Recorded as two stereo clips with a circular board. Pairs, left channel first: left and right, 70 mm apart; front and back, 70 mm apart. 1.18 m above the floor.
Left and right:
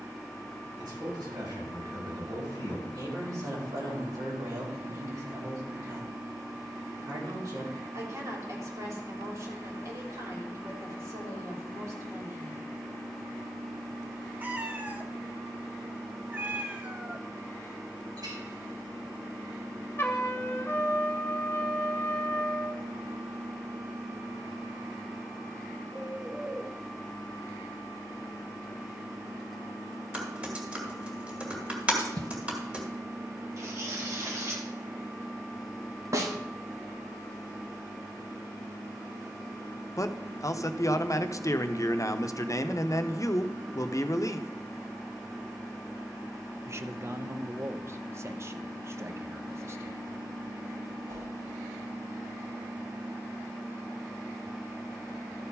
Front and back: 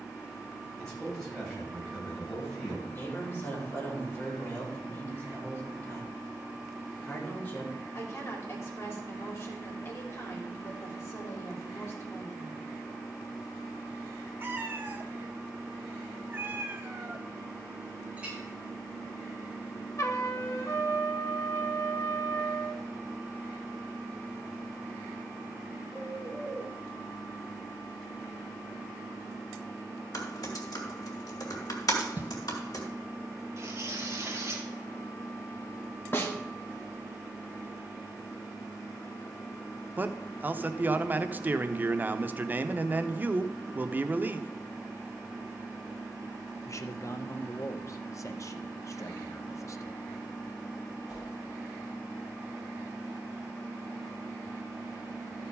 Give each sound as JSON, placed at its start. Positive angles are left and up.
{"t": 0.8, "sound": "a man speaking", "azimuth_deg": -85, "distance_m": 5.5}
{"t": 3.0, "sound": "a man speaking", "azimuth_deg": -60, "distance_m": 3.5}
{"t": 7.9, "sound": "a woman speaking", "azimuth_deg": -50, "distance_m": 3.0}
{"t": 14.4, "sound": "a cat meowing", "azimuth_deg": -140, "distance_m": 0.8}
{"t": 18.2, "sound": "a clink", "azimuth_deg": -105, "distance_m": 5.5}
{"t": 20.0, "sound": "a trumpet", "azimuth_deg": 35, "distance_m": 1.0}
{"t": 25.9, "sound": "a bird", "azimuth_deg": -120, "distance_m": 3.5}
{"t": 30.1, "sound": "typing on a keyboard", "azimuth_deg": -20, "distance_m": 2.0}
{"t": 32.0, "sound": "a splash", "azimuth_deg": -120, "distance_m": 1.0}
{"t": 33.6, "sound": "tearing paper", "azimuth_deg": -135, "distance_m": 1.9}
{"t": 36.1, "sound": "a snare drum", "azimuth_deg": -55, "distance_m": 1.2}
{"t": 40.0, "sound": "a man speaking", "azimuth_deg": 120, "distance_m": 0.6}
{"t": 46.7, "sound": "a man speaking", "azimuth_deg": -40, "distance_m": 0.8}
{"t": 51.1, "sound": "a whoosh", "azimuth_deg": -95, "distance_m": 6.0}